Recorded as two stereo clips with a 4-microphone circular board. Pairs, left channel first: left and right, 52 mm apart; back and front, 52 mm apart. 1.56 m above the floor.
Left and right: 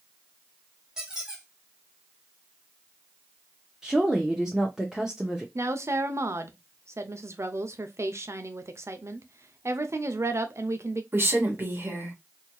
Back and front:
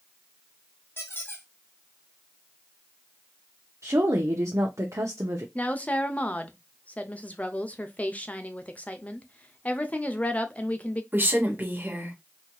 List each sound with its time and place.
1.0 s a squeak: 165° right, 1.2 m
3.8 s a woman speaking: 10° right, 0.8 m
5.5 s a woman speaking: 115° right, 0.7 m
11.1 s a woman speaking: 45° right, 1.7 m